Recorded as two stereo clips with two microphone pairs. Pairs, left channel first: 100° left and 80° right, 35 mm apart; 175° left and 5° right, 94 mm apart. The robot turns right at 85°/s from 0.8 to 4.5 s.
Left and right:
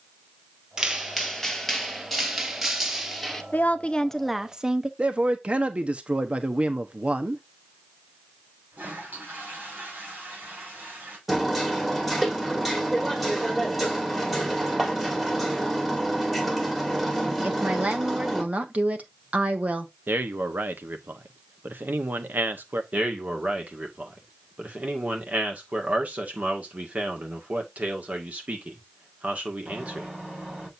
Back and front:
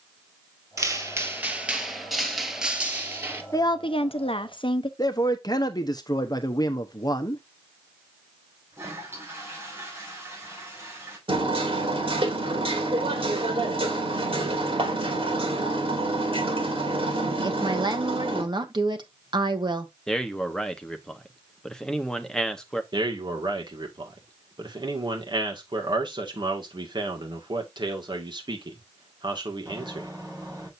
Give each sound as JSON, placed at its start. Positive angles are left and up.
{"t": 0.8, "sound": "footsteps", "azimuth_deg": -20, "distance_m": 1.7}
{"t": 3.5, "sound": "a woman speaking", "azimuth_deg": 125, "distance_m": 0.6}
{"t": 5.0, "sound": "a man speaking", "azimuth_deg": -135, "distance_m": 0.8}
{"t": 8.7, "sound": "a toilet flushing", "azimuth_deg": -65, "distance_m": 4.0}
{"t": 11.3, "sound": "hammering", "azimuth_deg": 0, "distance_m": 2.5}
{"t": 17.4, "sound": "a woman speaking", "azimuth_deg": -40, "distance_m": 1.2}
{"t": 20.1, "sound": "a man speaking", "azimuth_deg": -100, "distance_m": 1.0}
{"t": 22.9, "sound": "a man speaking", "azimuth_deg": -40, "distance_m": 1.9}
{"t": 29.6, "sound": "a microwave", "azimuth_deg": -60, "distance_m": 6.5}